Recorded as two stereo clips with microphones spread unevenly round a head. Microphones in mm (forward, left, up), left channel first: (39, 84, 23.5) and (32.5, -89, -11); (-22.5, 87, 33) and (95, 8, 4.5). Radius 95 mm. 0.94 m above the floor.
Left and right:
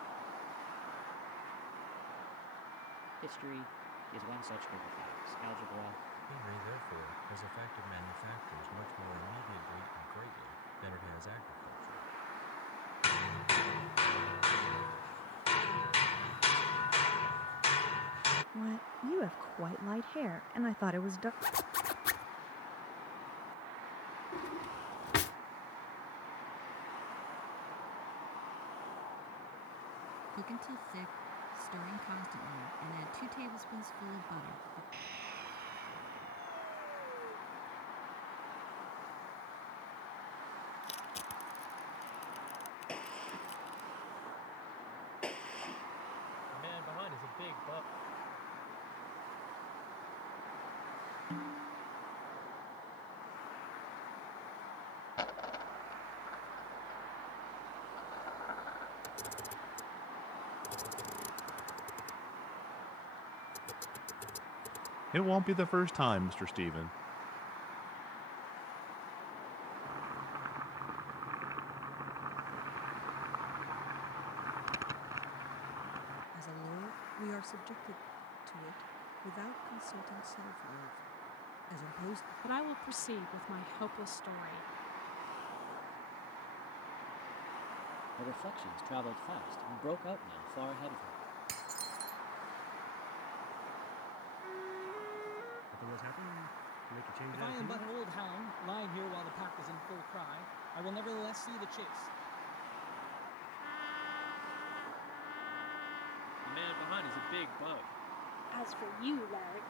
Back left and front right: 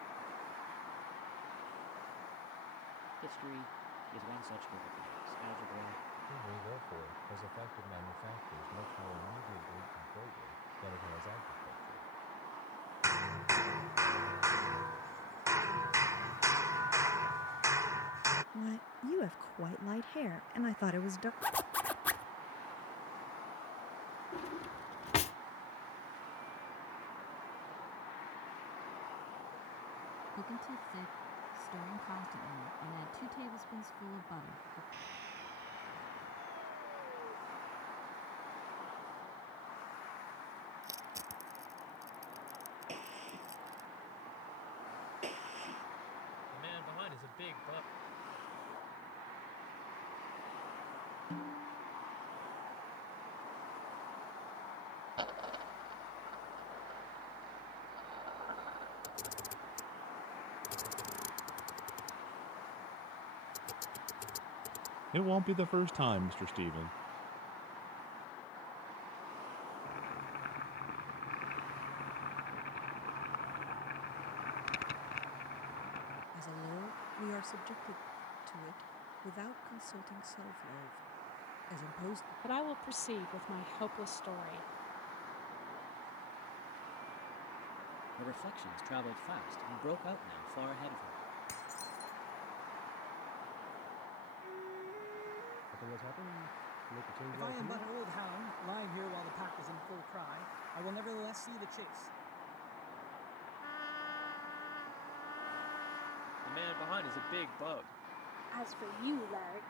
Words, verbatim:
History is one such group of things. Algebra. Henry, therefore, has affected manufactures much more immediately and greatly than it has agriculture. Why, you have quite light hair, and I thought it was dark. Cook until thick, stirring constantly, and add two tablespoons full of butter. The man behind is a big butt. It won't be the first time, Mister Stephen. As a lord, we are subjected to it without consulting self-love, as imposed. But I will proceed with my hopeless story. Her reflections traveled fast and broke out men far ahead of her. What's happening? Make a change. If I am but an old hound, lying here while the pack is in full cry, I will nevertheless see the chase. The man behind is a big bug. As for you, Larry,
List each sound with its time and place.
3.2 s a man speaking: 60° right
6.3 s a man speaking: 105° right
13.0 s hammering: 40° left
18.5 s a woman speaking: 170° right
21.4 s a zipper: 75° left
24.3 s a drawer: 110° left
30.3 s a woman speaking: 140° right
34.9 s a scream: 60° right
40.8 s crushing: 35° left
42.9 s a gunshot: 5° left
46.5 s a woman speaking: 160° left
51.3 s a snare drum: 155° right
55.2 s a dropped coin: 25° left
59.0 s a camera shutter: 160° left
65.1 s a man speaking: 15° right
69.8 s boiling: 170° right
76.3 s a woman speaking: 125° left
82.4 s a woman speaking: 100° left
88.2 s a man speaking: 160° left
91.5 s dishes clattering: 135° right
94.4 s a flute: straight ahead
95.7 s a man speaking: 100° right
97.3 s a man speaking: 15° left
103.6 s a trumpet: 85° left
106.5 s a woman speaking: 75° left
108.5 s a woman speaking: 35° left